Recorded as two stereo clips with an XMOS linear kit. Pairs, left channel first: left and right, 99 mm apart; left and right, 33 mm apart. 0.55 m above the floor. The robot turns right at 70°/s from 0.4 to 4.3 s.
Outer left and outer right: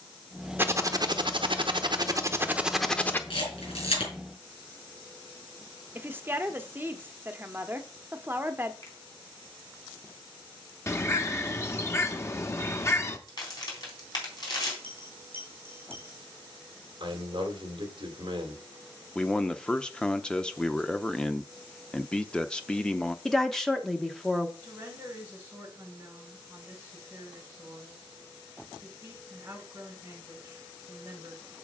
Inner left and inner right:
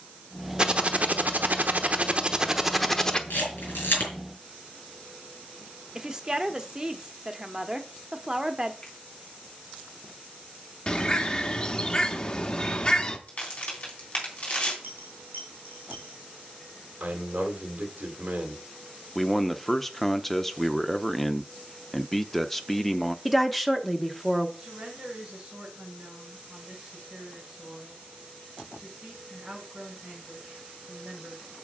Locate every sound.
0.6 s typing on a keyboard: 155° right, 0.9 m; by 3.2 s 30° left, 0.9 m
3.3 s a camera shutter: 65° left (ahead or behind), 5 m; by 4.1 s 55° left (ahead or behind), 5 m
6.0 s a woman speaking: 20° right (ahead or behind), 1.0 m
8.8 s a finger snap: 35° left (ahead or behind), 3.5 m
10.9 s a bird: 30° left (ahead or behind), 1.0 m
13.3 s a crack: 45° left (ahead or behind), 3.5 m
14.8 s a dropped coin: 75° right (ahead or behind), 5 m
17.0 s a man speaking: 60° right (ahead or behind), 2.5 m
19.1 s a man speaking: 10° left (ahead or behind), 0.7 m
23.2 s a woman speaking: 5° left (ahead or behind), 1.0 m
24.6 s a woman speaking: 20° right (ahead or behind), 7.5 m